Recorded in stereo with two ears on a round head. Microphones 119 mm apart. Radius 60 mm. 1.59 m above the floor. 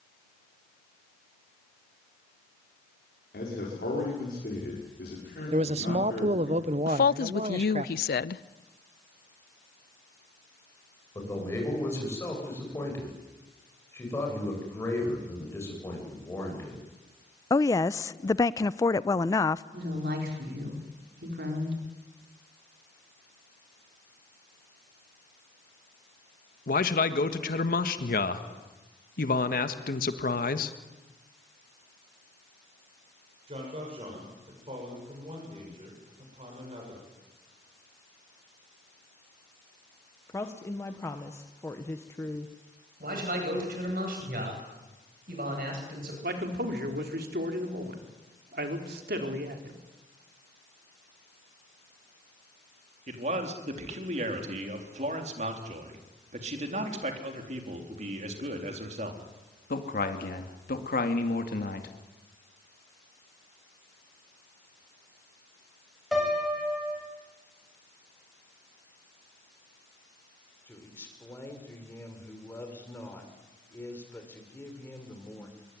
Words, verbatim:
There was a small pool of open water. The fault is with you, he said. But though Mabel was herself disappointed, she thought he looked graver than the disappointment Warren did. Oh yes, the bank can afford it well enough. No life for you, he groaned. Why should I go to Chermashnya? Ivan asked in surprise. Jean Valjean had fallen from one danger upon another. Trust in my promise, for it is true. Why should I go to Chermashnya? Ivan asked in surprise. My composure was restored in a moment. I looked steadily at him. It was the peculiarity of Florence Mountjoy that she did not expect other people to be as good as herself. Don't cry again. Don't cry any more tonight. To explain to him who loves not is but to give him the more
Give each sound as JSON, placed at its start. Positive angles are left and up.
{"t": 3.3, "sound": "a man speaking", "side_deg": 85, "distance_m": 5.0}
{"t": 5.5, "sound": "a man speaking", "side_deg": -45, "distance_m": 1.0}
{"t": 6.9, "sound": "a woman speaking", "side_deg": 80, "distance_m": 0.6}
{"t": 11.2, "sound": "a man speaking", "side_deg": 20, "distance_m": 9.5}
{"t": 17.5, "sound": "a woman speaking", "side_deg": 25, "distance_m": 0.6}
{"t": 19.7, "sound": "a woman speaking", "side_deg": -85, "distance_m": 5.5}
{"t": 26.7, "sound": "a man speaking", "side_deg": 70, "distance_m": 1.6}
{"t": 33.5, "sound": "a man speaking", "side_deg": -40, "distance_m": 7.5}
{"t": 40.3, "sound": "a woman speaking", "side_deg": 20, "distance_m": 1.4}
{"t": 43.0, "sound": "a man speaking", "side_deg": -65, "distance_m": 9.5}
{"t": 46.2, "sound": "a man speaking", "side_deg": -85, "distance_m": 4.0}
{"t": 53.1, "sound": "a man speaking", "side_deg": -60, "distance_m": 4.0}
{"t": 59.7, "sound": "a man speaking", "side_deg": 80, "distance_m": 2.0}
{"t": 66.1, "sound": "a piano", "side_deg": -5, "distance_m": 7.5}
{"t": 70.7, "sound": "a man speaking", "side_deg": 15, "distance_m": 5.0}